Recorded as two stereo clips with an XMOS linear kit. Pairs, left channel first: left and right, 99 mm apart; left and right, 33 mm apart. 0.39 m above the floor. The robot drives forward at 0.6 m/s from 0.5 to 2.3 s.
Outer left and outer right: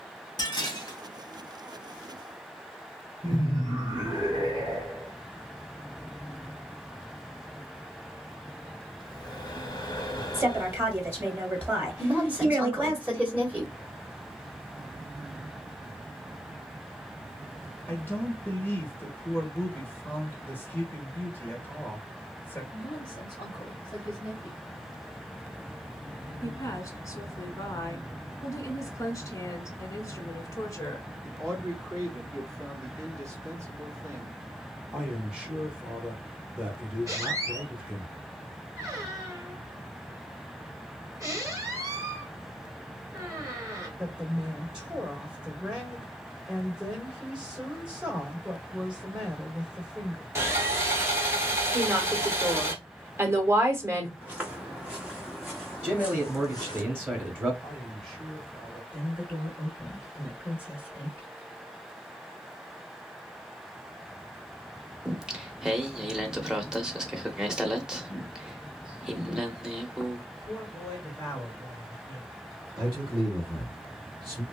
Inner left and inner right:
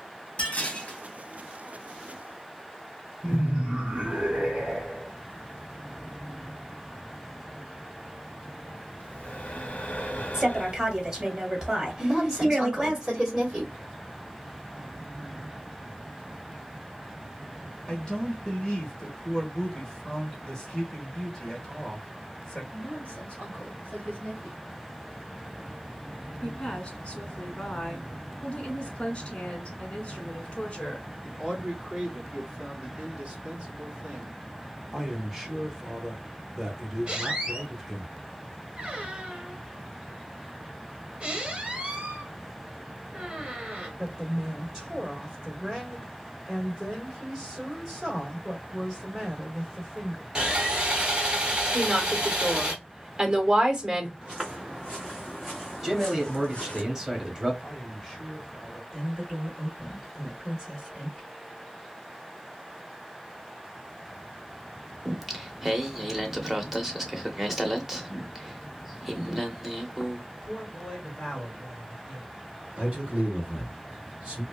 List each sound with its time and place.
0.4 s dishes clattering: 45° left (ahead or behind), 0.9 m; by 1.0 s 40° left (ahead or behind), 1.0 m
3.2 s laughter: 35° right (ahead or behind), 1.6 m
9.0 s breathing: 45° left (ahead or behind), 0.7 m
10.3 s a woman speaking: 20° right (ahead or behind), 1.1 m
12.0 s a woman speaking: 15° right (ahead or behind), 1.5 m
17.9 s a man speaking: 20° left (ahead or behind), 0.9 m
22.7 s a woman speaking: 40° left (ahead or behind), 1.3 m
26.4 s a woman speaking: 30° left (ahead or behind), 1.2 m
31.2 s a man speaking: 30° right (ahead or behind), 1.7 m
34.9 s a man speaking: 10° right (ahead or behind), 0.9 m
37.1 s a squeak: 30° right (ahead or behind), 0.9 m
44.0 s a woman speaking: 10° right (ahead or behind), 1.9 m
50.4 s sawing: 25° right (ahead or behind), 1.0 m
51.7 s a woman speaking: 25° right (ahead or behind), 1.0 m
54.2 s footsteps: 20° right (ahead or behind), 1.9 m; by 56.8 s 50° left (ahead or behind), 0.9 m
55.8 s a man speaking: 20° right (ahead or behind), 0.9 m
57.6 s a man speaking: centre (ahead or behind), 1.7 m
58.9 s a woman speaking: 15° right (ahead or behind), 2 m
65.0 s singing: 5° right (ahead or behind), 0.5 m
70.3 s a man speaking: 15° left (ahead or behind), 1.5 m
72.8 s a man speaking: 35° right (ahead or behind), 1.7 m